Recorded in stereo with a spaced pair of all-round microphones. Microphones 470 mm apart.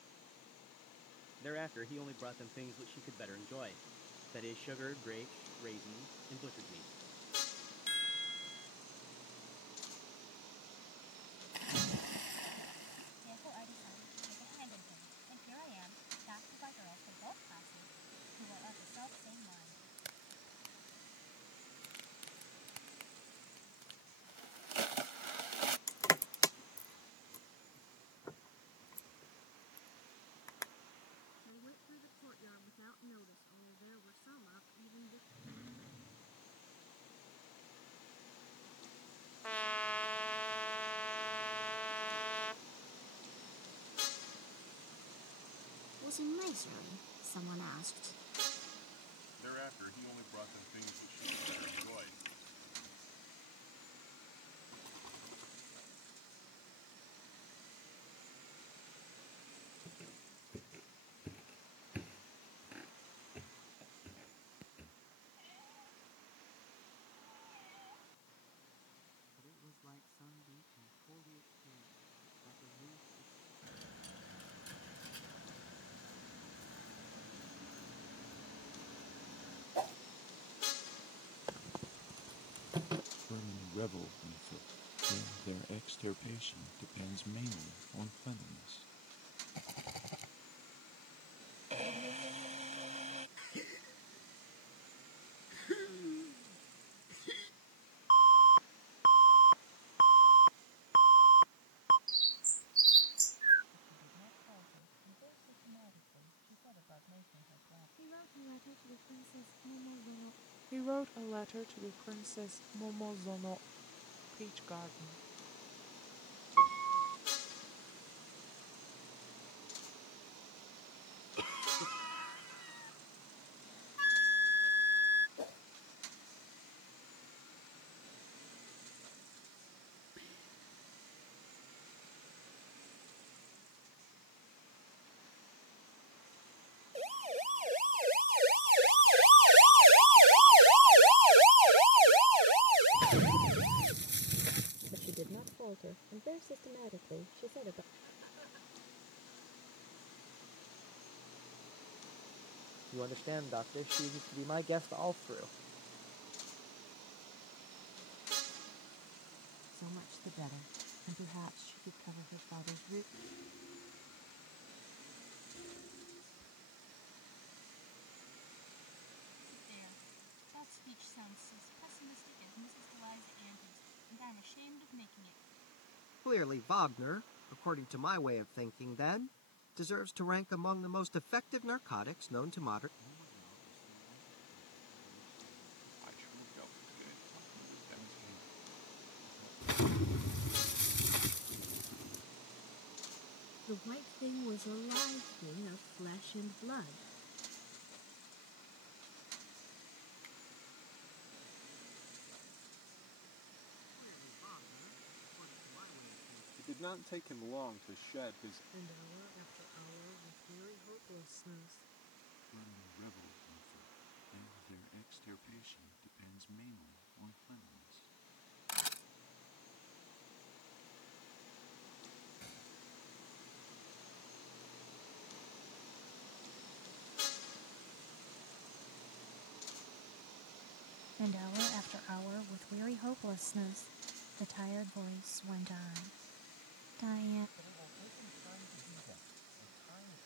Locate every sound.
1.4 s a man speaking: centre (ahead or behind)
7.9 s a chime: 40° left (ahead or behind)
11.5 s a splash: 50° right (ahead or behind)
13.2 s a woman speaking: 60° right (ahead or behind)
20.0 s a crack: 85° right
25.9 s crushing: 5° left (ahead or behind)
31.4 s a woman speaking: 35° left (ahead or behind)
35.3 s a drawer: 5° right (ahead or behind)
39.4 s a trumpet: 5° left (ahead or behind)
46.0 s a woman speaking: 35° right (ahead or behind)
49.4 s a man speaking: 85° left
51.2 s a running tap: 15° left (ahead or behind)
54.7 s a rattle: 40° left (ahead or behind)
59.9 s a squeak: 5° right (ahead or behind)
65.4 s a squeak: 45° left (ahead or behind)
69.4 s a man speaking: 5° left (ahead or behind)
73.6 s a dropped coin: 30° right (ahead or behind)
79.8 s a whoosh: 60° right (ahead or behind)
81.5 s a squeak: 10° right (ahead or behind)
83.3 s a man speaking: 15° left (ahead or behind)
89.5 s a rattle: 75° left (ahead or behind)
91.7 s a blender: 15° right (ahead or behind)
93.4 s a gasp: 25° left (ahead or behind)
98.1 s an alarm: 25° left (ahead or behind)
102.1 s a bird: 40° right (ahead or behind)
103.7 s a woman speaking: 80° right
108.0 s a woman speaking: 35° left (ahead or behind)
110.7 s a woman speaking: centre (ahead or behind)
116.6 s a piano: 40° right (ahead or behind)
121.4 s a cough: 35° right (ahead or behind)
124.0 s a flute: 55° left (ahead or behind)
125.4 s a whoosh: 60° left (ahead or behind)
130.2 s whispering: 25° right (ahead or behind)
136.9 s a siren: 15° right (ahead or behind); by 143.9 s 35° right (ahead or behind)
142.9 s an explosion: 25° right (ahead or behind)
144.9 s a woman speaking: 20° right (ahead or behind)
147.9 s laughter: 60° left (ahead or behind)
152.9 s a man speaking: 10° right (ahead or behind)
159.7 s a woman speaking: 50° right (ahead or behind)
163.1 s a rattle: 25° left (ahead or behind)
166.3 s tearing paper: 30° left (ahead or behind)
169.5 s a woman speaking: 40° left (ahead or behind)
176.2 s a man speaking: 35° left (ahead or behind)
183.0 s a man speaking: 55° left (ahead or behind)
186.0 s a man speaking: 80° right
189.6 s an explosion: 40° left (ahead or behind)
193.7 s a woman speaking: 30° left (ahead or behind)
200.2 s a finger snap: 80° left
204.0 s a man speaking: 45° left (ahead or behind)
206.6 s a man speaking: 10° left (ahead or behind)
208.7 s a woman speaking: 30° right (ahead or behind)
212.5 s a man speaking: 50° left (ahead or behind)
218.7 s a camera shutter: 70° left (ahead or behind)
222.4 s a gunshot: 20° left (ahead or behind)
231.2 s a woman speaking: 65° right (ahead or behind)
237.6 s a woman speaking: 85° left